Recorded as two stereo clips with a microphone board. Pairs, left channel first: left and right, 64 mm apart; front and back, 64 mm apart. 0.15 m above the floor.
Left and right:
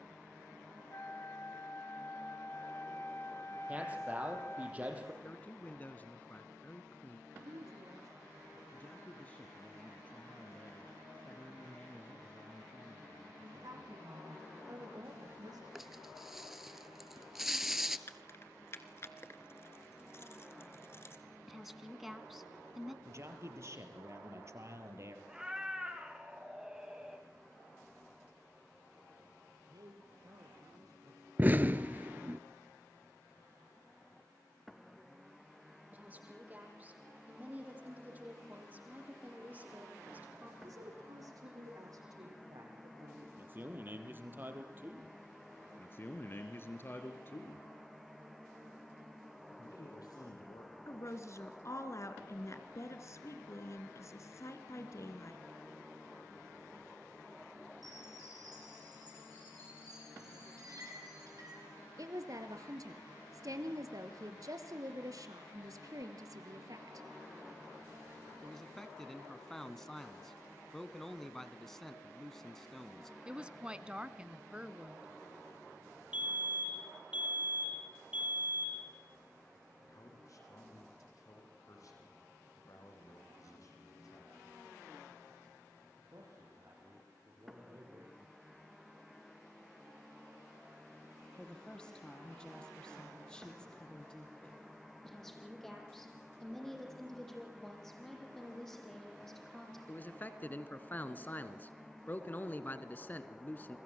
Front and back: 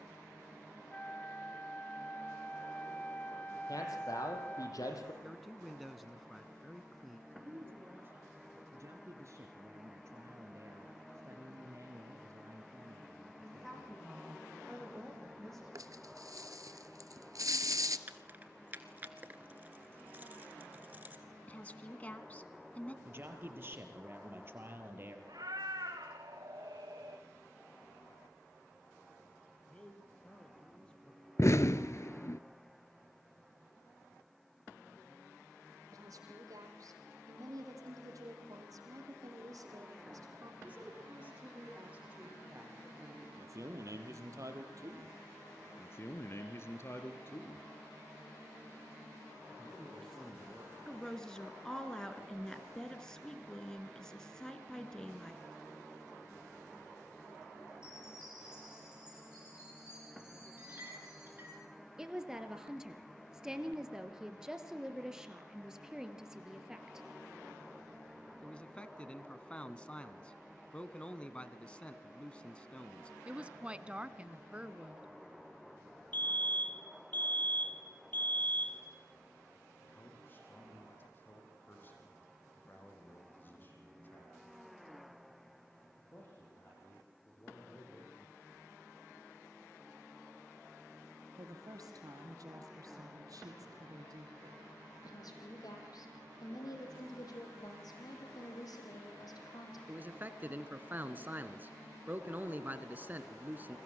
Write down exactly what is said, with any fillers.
Can't spell, be judged by. There are two windows in the front, very clean. Please wait. Gently be shifted along the trauma and area, steadying the manual over any turning. Exactly, Mom. I will hold the closer. It has few gaps. The mid- jockey the ship around by trial and error. It has few gaps. In many of its individual ports, microphone receiver has copies of this T V box too. That's the only name he's entitled to. That's the only name he's entitled to. The roses are all out, and that bed of Sweet William is a sight by daylight. It was that of a hunter, standing as though he had just delivered a shot and was peering to see the effect. It was effected in profound silence, broken only by the descent of loosened stones. It was quite dark in the fir wood. However strong enough to kill a person, growled the old physician in trap. The collective, happily, was well away away from the thing. For the first time, Jasper saw the cheeks settle deeply. It has few gaps. In many of its individual ports, microphone elucidated as to contact. It was effected in profound silence, broken only by the descent of loosened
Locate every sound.
0.9 s a flute: 65° left, 1.9 m
3.7 s a man speaking: 25° right, 5.5 m
5.2 s a man speaking: 95° left, 1.1 m
7.3 s a woman speaking: 120° right, 8 m
8.7 s a man speaking: 155° left, 2 m
13.4 s a woman speaking: 80° right, 9.5 m
15.8 s a rattle: 175° right, 1.1 m
18.1 s keys jangling: 130° left, 1.6 m
21.5 s a woman speaking: 5° right, 1.5 m
23.1 s a man speaking: 125° right, 4.5 m
25.3 s a cat meowing: 170° right, 4 m
29.7 s a man speaking: 75° right, 4 m
31.4 s an explosion: 30° right, 0.9 m
35.9 s a woman speaking: 155° right, 5.5 m
40.6 s a woman speaking: 110° right, 9 m
43.4 s a man speaking: 145° right, 3.5 m
45.8 s a man speaking: 45° left, 2.5 m
49.5 s a man speaking: 85° left, 6 m
50.9 s a woman speaking: 80° left, 2.5 m
57.8 s a chime: 100° right, 7.5 m
60.6 s a clink: 120° right, 4 m
62.0 s a woman speaking: 100° right, 2.5 m
68.4 s a man speaking: 20° left, 1.4 m
73.2 s a woman speaking: 140° right, 1.1 m
76.1 s a fire alarm: 35° right, 2.5 m
79.7 s a man speaking: 60° left, 7.5 m
86.0 s a man speaking: 55° right, 6.5 m
91.4 s a woman speaking: 165° left, 5.5 m
95.0 s a woman speaking: 5° left, 6.5 m
99.9 s a man speaking: 135° left, 1.8 m